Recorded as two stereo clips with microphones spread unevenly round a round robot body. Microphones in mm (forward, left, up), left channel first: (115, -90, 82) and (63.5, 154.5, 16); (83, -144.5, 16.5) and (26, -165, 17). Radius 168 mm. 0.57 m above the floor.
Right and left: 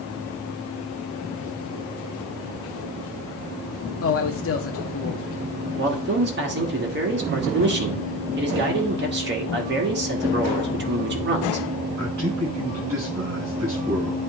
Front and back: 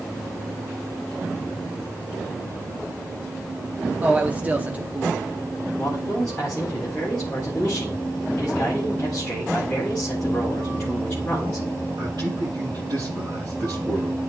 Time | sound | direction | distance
4.0 | a man speaking | 105° right | 0.8 m
5.8 | a man speaking | 95° left | 1.7 m
12.0 | a man speaking | 160° left | 6 m